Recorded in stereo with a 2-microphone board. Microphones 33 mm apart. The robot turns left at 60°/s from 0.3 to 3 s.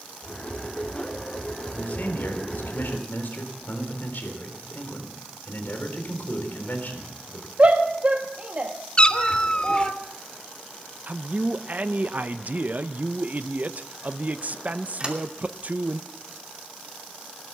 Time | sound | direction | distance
1.7 | a man speaking | 140° left | 3.5 m
7.6 | a shout | 40° right (ahead or behind) | 1.0 m
9.0 | a cat meowing | 25° left (ahead or behind) | 0.7 m
11.1 | a man speaking | 45° right (ahead or behind) | 0.7 m
15.0 | a sliding door | 30° right (ahead or behind) | 2.5 m